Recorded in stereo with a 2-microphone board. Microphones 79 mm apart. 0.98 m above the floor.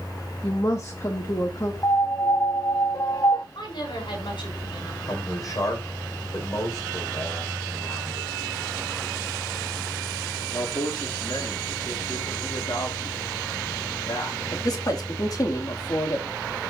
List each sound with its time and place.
0.4 s a woman speaking: 40° left (ahead or behind), 1.1 m
1.8 s a piano: 45° left (ahead or behind), 0.5 m
3.5 s a woman speaking: 85° left, 4 m
5.1 s a man speaking: 50° left (ahead or behind), 5 m
10.5 s a man speaking: 75° left (ahead or behind), 2.5 m
14.5 s a man speaking: 55° left (ahead or behind), 2 m